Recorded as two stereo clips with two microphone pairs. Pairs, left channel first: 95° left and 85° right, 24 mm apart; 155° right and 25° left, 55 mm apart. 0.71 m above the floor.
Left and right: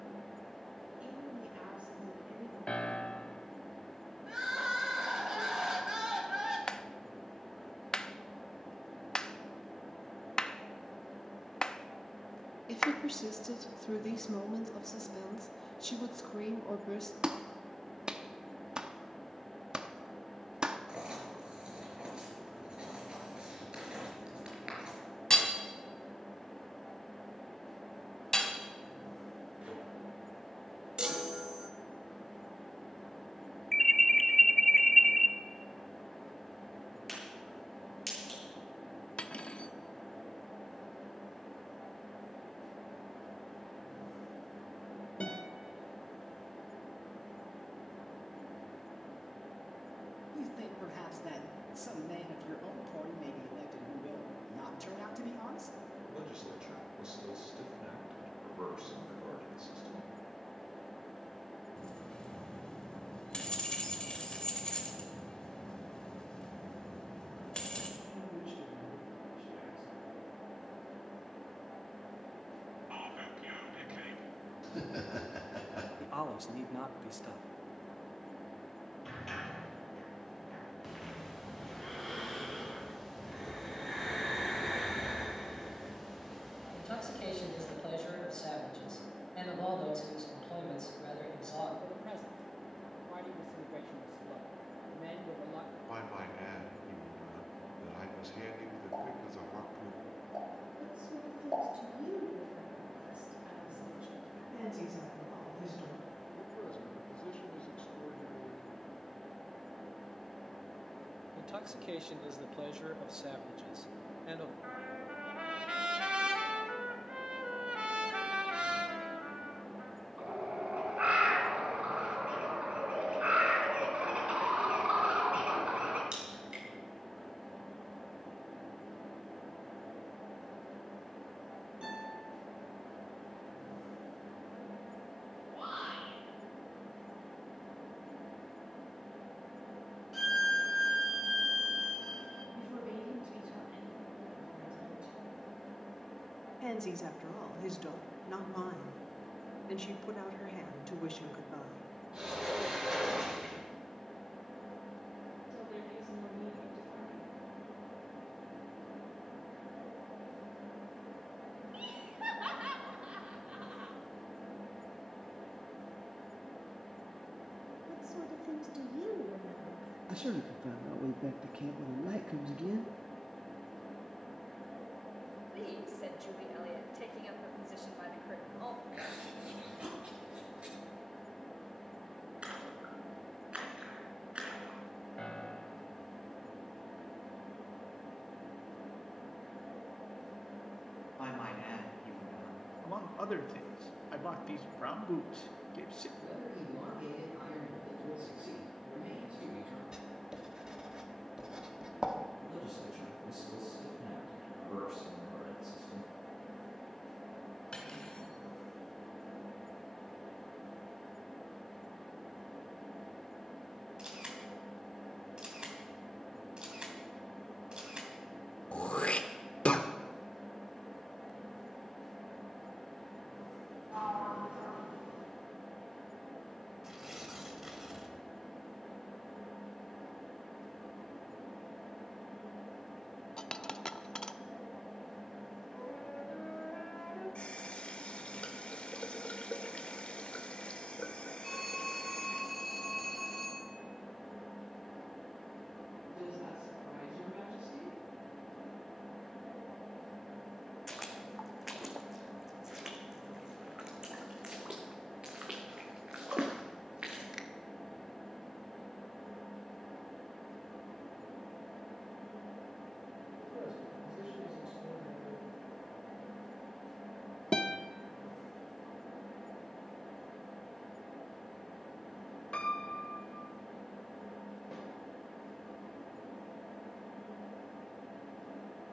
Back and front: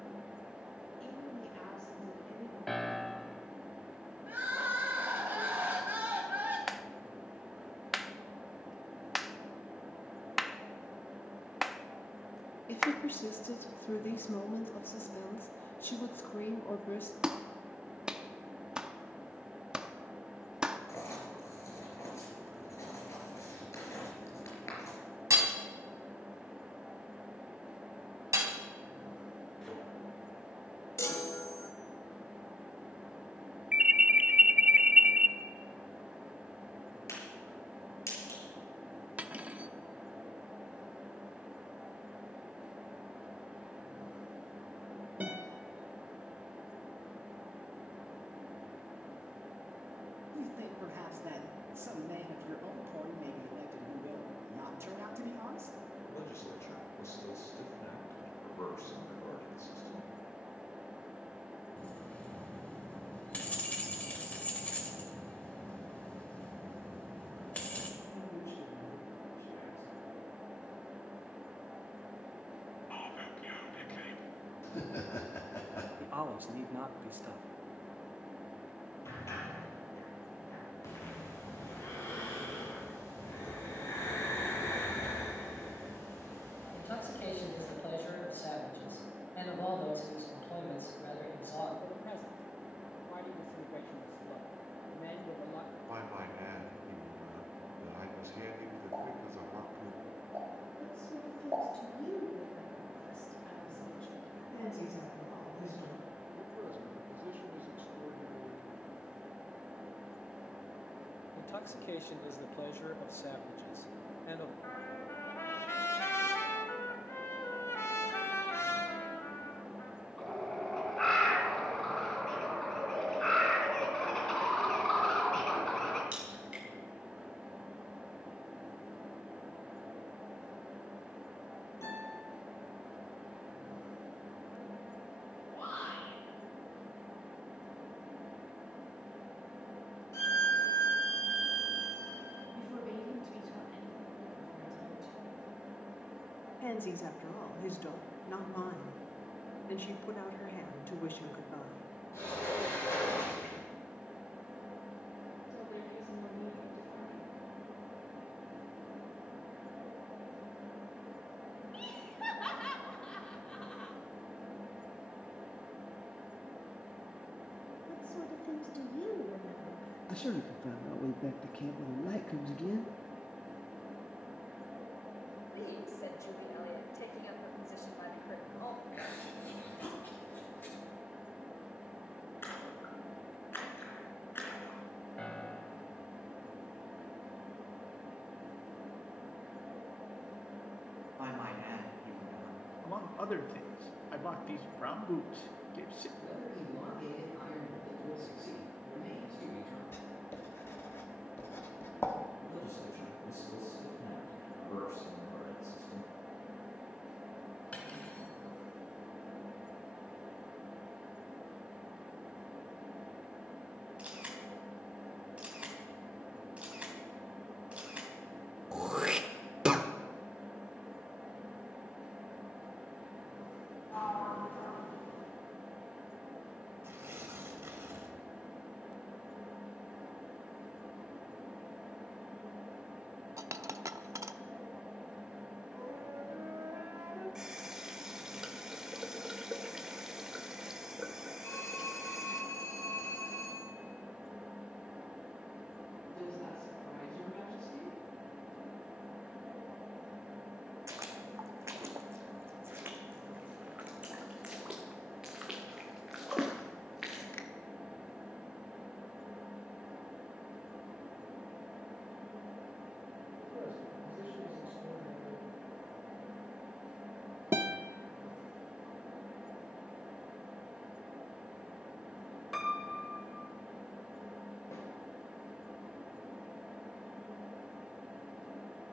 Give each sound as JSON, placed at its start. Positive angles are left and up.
{"t": 1.0, "sound": "a woman speaking", "azimuth_deg": -80, "distance_m": 8.5}
{"t": 2.7, "sound": "a piano", "azimuth_deg": 120, "distance_m": 0.6}
{"t": 4.3, "sound": "crying", "azimuth_deg": -30, "distance_m": 3.0}
{"t": 6.7, "sound": "a clap", "azimuth_deg": 115, "distance_m": 0.6}
{"t": 12.7, "sound": "a woman speaking", "azimuth_deg": 165, "distance_m": 1.2}
{"t": 17.2, "sound": "a clap", "azimuth_deg": -50, "distance_m": 0.9}
{"t": 20.9, "sound": "writing", "azimuth_deg": -130, "distance_m": 4.0}
{"t": 25.3, "sound": "hammering", "azimuth_deg": 30, "distance_m": 3.0}
{"t": 29.6, "sound": "a thud", "azimuth_deg": -75, "distance_m": 4.5}
{"t": 31.0, "sound": "a chime", "azimuth_deg": -130, "distance_m": 1.7}
{"t": 33.7, "sound": "an alarm", "azimuth_deg": 40, "distance_m": 0.6}
{"t": 37.1, "sound": "a crack", "azimuth_deg": 180, "distance_m": 8.5}
{"t": 39.2, "sound": "cutlery clinking", "azimuth_deg": 80, "distance_m": 0.7}
{"t": 45.2, "sound": "a guitar", "azimuth_deg": 80, "distance_m": 2.5}
{"t": 50.3, "sound": "a man speaking", "azimuth_deg": 5, "distance_m": 1.6}
{"t": 56.0, "sound": "a man speaking", "azimuth_deg": -135, "distance_m": 3.0}
{"t": 61.8, "sound": "keys jangling", "azimuth_deg": 140, "distance_m": 2.0}
{"t": 68.0, "sound": "a man speaking", "azimuth_deg": -130, "distance_m": 9.5}
{"t": 72.9, "sound": "whispering", "azimuth_deg": -95, "distance_m": 1.6}
{"t": 74.6, "sound": "laughter", "azimuth_deg": -165, "distance_m": 1.6}
{"t": 76.0, "sound": "a man speaking", "azimuth_deg": -10, "distance_m": 1.0}
{"t": 79.0, "sound": "a sliding door", "azimuth_deg": 180, "distance_m": 4.0}
{"t": 80.8, "sound": "breathing", "azimuth_deg": -170, "distance_m": 5.5}
{"t": 86.7, "sound": "a man speaking", "azimuth_deg": 155, "distance_m": 4.0}
{"t": 91.8, "sound": "a man speaking", "azimuth_deg": -145, "distance_m": 0.9}
{"t": 95.9, "sound": "a man speaking", "azimuth_deg": 5, "distance_m": 2.5}
{"t": 98.9, "sound": "a pop", "azimuth_deg": -25, "distance_m": 5.0}
{"t": 100.8, "sound": "a woman speaking", "azimuth_deg": -85, "distance_m": 9.0}
{"t": 104.5, "sound": "a woman speaking", "azimuth_deg": -170, "distance_m": 8.0}
{"t": 106.3, "sound": "a man speaking", "azimuth_deg": 70, "distance_m": 1.9}
{"t": 111.3, "sound": "a man speaking", "azimuth_deg": -135, "distance_m": 0.7}
{"t": 114.6, "sound": "a trumpet", "azimuth_deg": -125, "distance_m": 1.8}
{"t": 120.2, "sound": "a bird", "azimuth_deg": -80, "distance_m": 3.5}
{"t": 126.1, "sound": "a crack", "azimuth_deg": -45, "distance_m": 6.0}
{"t": 131.8, "sound": "a guitar", "azimuth_deg": -130, "distance_m": 8.0}
{"t": 135.5, "sound": "a shout", "azimuth_deg": -135, "distance_m": 4.5}
{"t": 140.1, "sound": "a violin", "azimuth_deg": -165, "distance_m": 2.5}
{"t": 142.6, "sound": "a woman speaking", "azimuth_deg": -60, "distance_m": 7.5}
{"t": 146.6, "sound": "a woman speaking", "azimuth_deg": 160, "distance_m": 1.2}
{"t": 152.1, "sound": "a sliding door", "azimuth_deg": -130, "distance_m": 8.5}
{"t": 155.5, "sound": "a woman speaking", "azimuth_deg": -145, "distance_m": 9.0}
{"t": 161.7, "sound": "laughter", "azimuth_deg": -85, "distance_m": 2.0}
{"t": 167.9, "sound": "a woman speaking", "azimuth_deg": -115, "distance_m": 1.2}
{"t": 170.1, "sound": "a man speaking", "azimuth_deg": -95, "distance_m": 0.8}
{"t": 175.5, "sound": "a woman speaking", "azimuth_deg": -170, "distance_m": 2.5}
{"t": 178.9, "sound": "chewing", "azimuth_deg": -105, "distance_m": 10.0}
{"t": 182.4, "sound": "a splash", "azimuth_deg": -110, "distance_m": 3.5}
{"t": 185.2, "sound": "a piano", "azimuth_deg": 140, "distance_m": 0.6}
{"t": 191.2, "sound": "a man speaking", "azimuth_deg": 60, "distance_m": 4.5}
{"t": 192.8, "sound": "a man speaking", "azimuth_deg": 145, "distance_m": 1.0}
{"t": 196.2, "sound": "a man speaking", "azimuth_deg": -90, "distance_m": 6.5}
{"t": 199.9, "sound": "writing", "azimuth_deg": -130, "distance_m": 1.7}
{"t": 202.4, "sound": "a man speaking", "azimuth_deg": -155, "distance_m": 7.5}
{"t": 207.7, "sound": "cutlery clinking", "azimuth_deg": 140, "distance_m": 4.0}
{"t": 214.0, "sound": "a camera shutter", "azimuth_deg": -40, "distance_m": 3.0}
{"t": 218.7, "sound": "throat clearing", "azimuth_deg": 100, "distance_m": 1.0}
{"t": 223.9, "sound": "a sliding door", "azimuth_deg": -100, "distance_m": 8.0}
{"t": 226.8, "sound": "tearing paper", "azimuth_deg": -15, "distance_m": 1.9}
{"t": 233.4, "sound": "a dropped coin", "azimuth_deg": 40, "distance_m": 0.5}
{"t": 235.7, "sound": "a flute", "azimuth_deg": 40, "distance_m": 4.0}
{"t": 237.3, "sound": "a running tap", "azimuth_deg": 100, "distance_m": 1.4}
{"t": 241.4, "sound": "a phone ringing", "azimuth_deg": 180, "distance_m": 7.5}
{"t": 246.1, "sound": "a woman speaking", "azimuth_deg": -95, "distance_m": 6.0}
{"t": 250.9, "sound": "footsteps", "azimuth_deg": 15, "distance_m": 2.0}
{"t": 257.3, "sound": "a finger snap", "azimuth_deg": -145, "distance_m": 1.0}
{"t": 263.3, "sound": "a man speaking", "azimuth_deg": -35, "distance_m": 3.0}
{"t": 267.5, "sound": "a guitar", "azimuth_deg": 50, "distance_m": 1.2}
{"t": 272.5, "sound": "a piano", "azimuth_deg": 110, "distance_m": 1.6}
{"t": 274.7, "sound": "a snare drum", "azimuth_deg": -165, "distance_m": 3.5}